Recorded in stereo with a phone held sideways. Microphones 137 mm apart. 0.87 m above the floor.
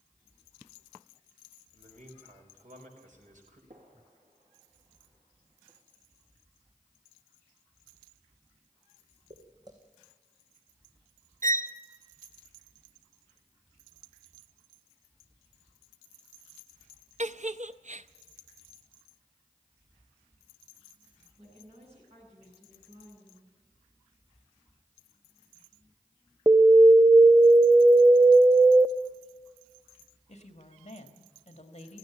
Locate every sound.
1.7 s a man speaking: 70° right (ahead or behind), 5 m
3.7 s a gunshot: 85° right, 4.5 m
9.3 s footsteps: 30° right (ahead or behind), 3.5 m
11.4 s a violin: 75° right (ahead or behind), 0.7 m
17.2 s a giggle: 60° right (ahead or behind), 0.6 m
21.4 s a woman speaking: 50° right (ahead or behind), 9.5 m
26.5 s an alarm: 15° right (ahead or behind), 0.6 m
30.3 s a woman speaking: 55° left (ahead or behind), 1.9 m